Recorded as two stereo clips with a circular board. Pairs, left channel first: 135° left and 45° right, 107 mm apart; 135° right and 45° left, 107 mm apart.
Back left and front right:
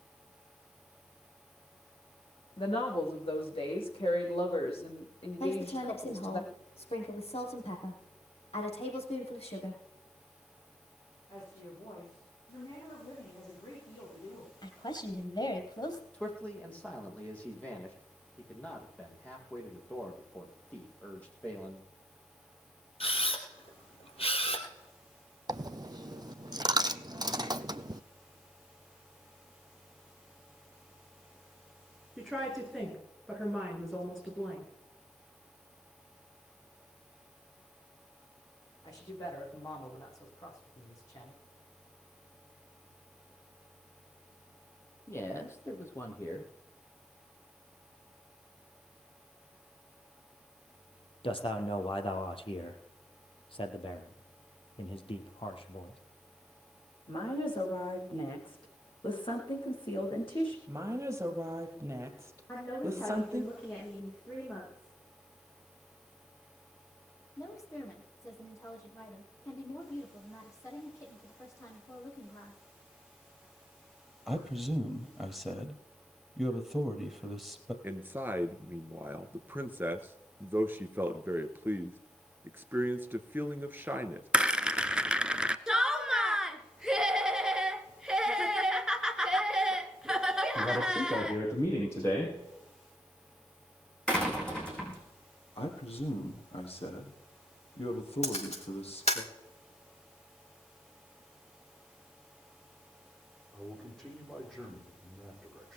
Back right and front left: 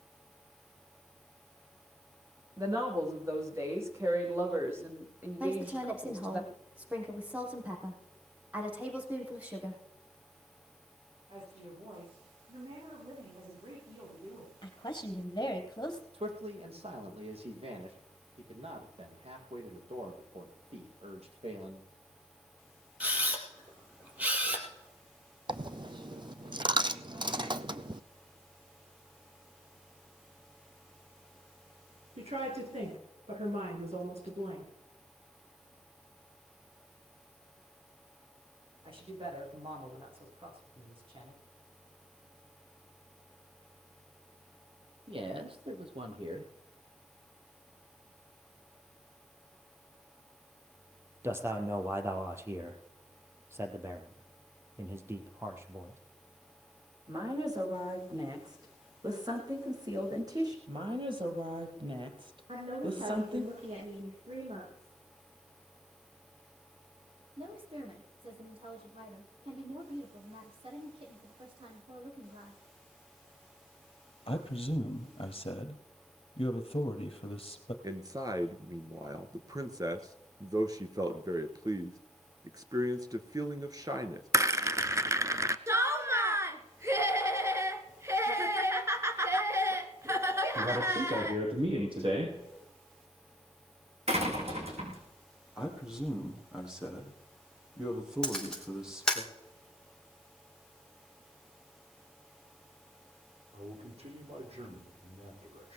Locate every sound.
2.6 s a woman speaking: 100° left, 5 m; by 6.4 s 125° left, 4 m
5.4 s a woman speaking: 120° left, 5 m
11.3 s a woman speaking: 85° left, 7.5 m
14.6 s a woman speaking: 175° left, 3 m
16.1 s a man speaking: 60° left, 4.5 m
23.0 s a camera shutter: 120° left, 2.5 m
25.5 s a dropped coin: 5° left, 0.6 m
32.2 s a woman speaking: 45° left, 9.5 m
38.8 s a man speaking: 80° left, 8.5 m
45.1 s a man speaking: 70° left, 3 m
51.2 s a man speaking: 110° left, 2.5 m
57.1 s a woman speaking: 95° left, 6 m
60.7 s a woman speaking: 15° left, 3 m
62.5 s a woman speaking: 65° left, 7.5 m
67.4 s a woman speaking: 75° left, 6 m
74.3 s a man speaking: 135° right, 1.9 m
77.8 s a man speaking: 15° left, 1.6 m
84.3 s a rattle: 25° left, 0.6 m
85.7 s laughter: 30° left, 1.1 m
90.5 s a man speaking: 70° left, 4 m
94.1 s a door slam: 55° left, 5 m
95.6 s a man speaking: 130° left, 3.5 m
98.2 s a camera shutter: 140° left, 4 m
103.5 s a man speaking: 50° left, 5.5 m